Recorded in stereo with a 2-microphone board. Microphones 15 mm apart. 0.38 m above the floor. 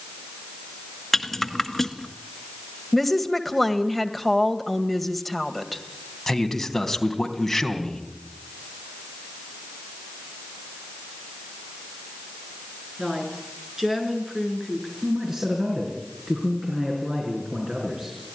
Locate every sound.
1.1 s a rattle: 20° left (ahead or behind), 1.5 m
2.9 s a woman speaking: 5° left (ahead or behind), 1.7 m
6.3 s a man speaking: 15° left (ahead or behind), 3.5 m
13.0 s a woman speaking: 25° right (ahead or behind), 5.5 m
15.0 s a man speaking: 40° right (ahead or behind), 5 m